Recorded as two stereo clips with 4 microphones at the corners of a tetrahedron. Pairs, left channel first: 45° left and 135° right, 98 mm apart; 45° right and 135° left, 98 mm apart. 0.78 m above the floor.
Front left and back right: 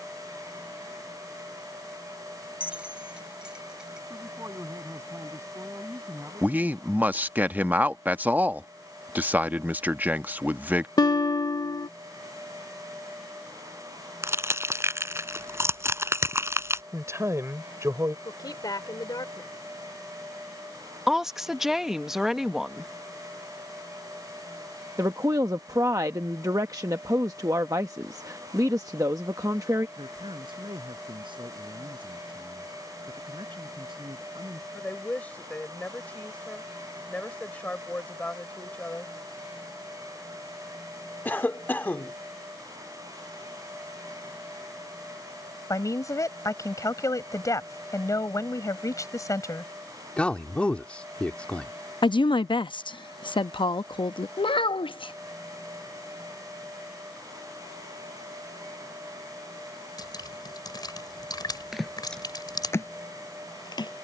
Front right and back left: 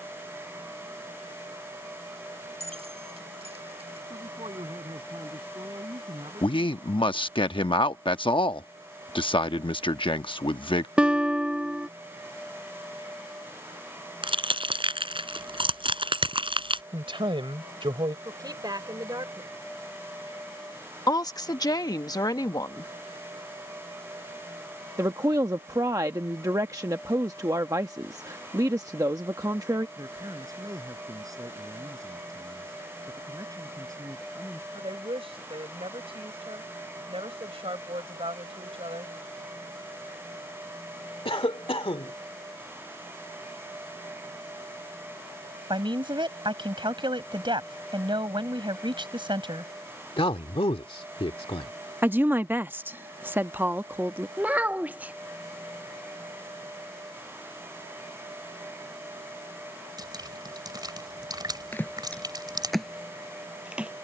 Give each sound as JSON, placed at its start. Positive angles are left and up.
{"t": 2.6, "sound": "keys jangling", "azimuth_deg": 145}
{"t": 4.1, "sound": "a man speaking", "azimuth_deg": 165}
{"t": 6.4, "sound": "a man speaking", "azimuth_deg": -65}
{"t": 11.0, "sound": "a guitar", "azimuth_deg": 60}
{"t": 14.2, "sound": "crushing", "azimuth_deg": 165}
{"t": 16.9, "sound": "a woman speaking", "azimuth_deg": 165}
{"t": 18.2, "sound": "a woman speaking", "azimuth_deg": 90}
{"t": 21.1, "sound": "a woman speaking", "azimuth_deg": -50}
{"t": 25.0, "sound": "a woman speaking", "azimuth_deg": 180}
{"t": 30.0, "sound": "a man speaking", "azimuth_deg": -170}
{"t": 34.7, "sound": "a woman speaking", "azimuth_deg": 120}
{"t": 41.2, "sound": "a cough", "azimuth_deg": -25}
{"t": 45.7, "sound": "a woman speaking", "azimuth_deg": 100}
{"t": 50.2, "sound": "a man speaking", "azimuth_deg": -30}
{"t": 52.0, "sound": "a woman speaking", "azimuth_deg": 70}
{"t": 54.4, "sound": "a child speaking", "azimuth_deg": 65}
{"t": 60.0, "sound": "dripping", "azimuth_deg": 90}
{"t": 61.7, "sound": "footsteps", "azimuth_deg": -55}